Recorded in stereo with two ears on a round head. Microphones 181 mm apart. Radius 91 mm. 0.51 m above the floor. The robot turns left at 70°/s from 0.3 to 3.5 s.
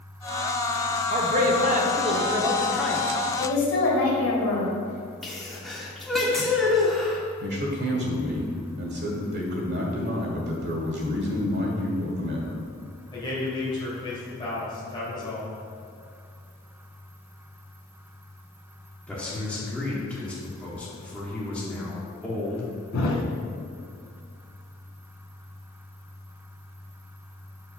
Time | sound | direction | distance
1.1 | a man speaking | 60° right | 0.8 m
3.4 | a woman speaking | 65° left (ahead or behind) | 2.5 m
5.2 | a sneeze | centre (ahead or behind) | 0.8 m
7.4 | a man speaking | 55° right (ahead or behind) | 1.5 m
13.1 | a man speaking | 25° left (ahead or behind) | 2.5 m
19.1 | a man speaking | 5° left (ahead or behind) | 1.2 m
22.9 | a thud | 70° left (ahead or behind) | 0.9 m